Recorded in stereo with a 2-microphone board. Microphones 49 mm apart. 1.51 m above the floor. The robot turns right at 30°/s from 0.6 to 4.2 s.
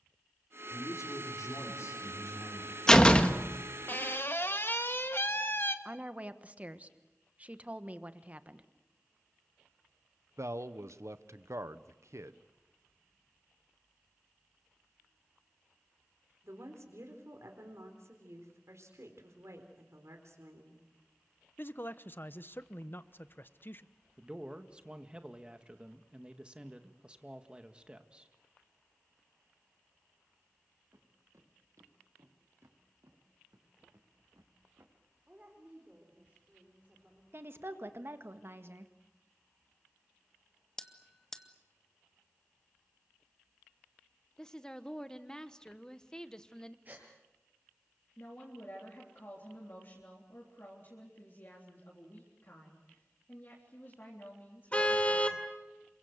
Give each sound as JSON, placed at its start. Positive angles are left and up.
{"t": 0.7, "sound": "a man speaking", "azimuth_deg": 75, "distance_m": 4.5}
{"t": 2.9, "sound": "a door slam", "side_deg": 10, "distance_m": 1.3}
{"t": 5.8, "sound": "a woman speaking", "side_deg": -25, "distance_m": 1.3}
{"t": 10.4, "sound": "a man speaking", "side_deg": -70, "distance_m": 1.1}
{"t": 16.4, "sound": "a woman speaking", "side_deg": -70, "distance_m": 4.0}
{"t": 21.6, "sound": "a man speaking", "side_deg": 45, "distance_m": 0.9}
{"t": 24.2, "sound": "a man speaking", "side_deg": -20, "distance_m": 1.6}
{"t": 30.9, "sound": "footsteps", "side_deg": -75, "distance_m": 7.5}
{"t": 35.3, "sound": "a woman speaking", "side_deg": -30, "distance_m": 4.5}
{"t": 37.3, "sound": "a woman speaking", "side_deg": -55, "distance_m": 1.7}
{"t": 40.8, "sound": "a bell", "side_deg": 10, "distance_m": 1.6}
{"t": 44.4, "sound": "a woman speaking", "side_deg": 15, "distance_m": 1.1}
{"t": 46.9, "sound": "a gasp", "side_deg": -35, "distance_m": 5.5}
{"t": 48.2, "sound": "a woman speaking", "side_deg": 45, "distance_m": 3.5}
{"t": 54.7, "sound": "a car horn", "side_deg": 25, "distance_m": 2.0}